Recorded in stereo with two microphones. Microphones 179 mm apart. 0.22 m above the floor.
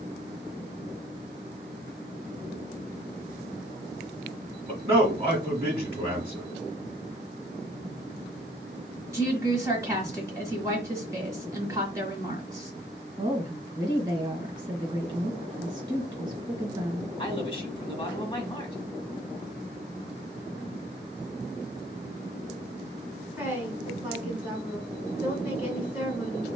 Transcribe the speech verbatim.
No, I forbid you to answer. Jude grew sarcastic as he wiped his face and caught their remarks. Oh, how pretty they are, said the great dwarf, and stooped his crooked bow. I love a sheep from the bottom of my heart. Pray, replied Kinzaru, don't make any ceremony.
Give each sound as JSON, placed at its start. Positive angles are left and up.
{"t": 4.7, "sound": "a man speaking", "side_deg": -30, "distance_m": 1.3}
{"t": 9.1, "sound": "a woman speaking", "side_deg": -15, "distance_m": 1.3}
{"t": 13.2, "sound": "a woman speaking", "side_deg": -25, "distance_m": 1.7}
{"t": 17.2, "sound": "a man speaking", "side_deg": 30, "distance_m": 1.2}
{"t": 23.4, "sound": "a woman speaking", "side_deg": -10, "distance_m": 1.8}